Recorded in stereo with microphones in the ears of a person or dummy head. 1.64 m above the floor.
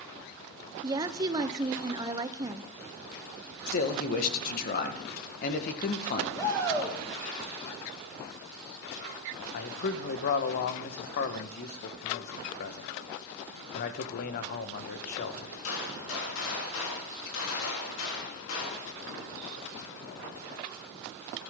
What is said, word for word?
Yancy likes me and I like him. Still, he wished to try, and if he couldn't find them... I had prudently brought along Missus Harlan's useful commencement present, and I took Lena home under the shelter.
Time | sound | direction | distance
0.8 | a woman speaking | 25° right (ahead or behind) | 0.9 m
3.7 | a man speaking | 50° left (ahead or behind) | 1.7 m
6.4 | a shout | 15° left (ahead or behind) | 5.5 m
9.5 | a man speaking | 50° left (ahead or behind) | 1.3 m
15.6 | a gunshot | 75° left (ahead or behind) | 4 m